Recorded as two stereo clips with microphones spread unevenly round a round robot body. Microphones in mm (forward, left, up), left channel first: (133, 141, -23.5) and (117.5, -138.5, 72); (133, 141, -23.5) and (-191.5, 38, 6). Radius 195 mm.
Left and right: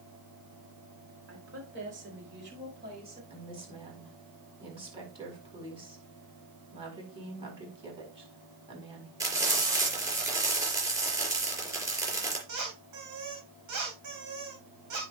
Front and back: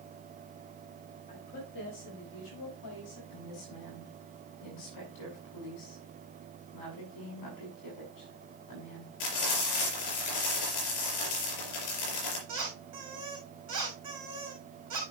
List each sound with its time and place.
1.3 s a woman speaking: 50° right, 4.5 m; by 3.2 s 35° right, 7 m
3.3 s a woman speaking: 20° right, 6 m
9.2 s frying: 20° right, 4.5 m
12.5 s a squeak: 115° right, 3.5 m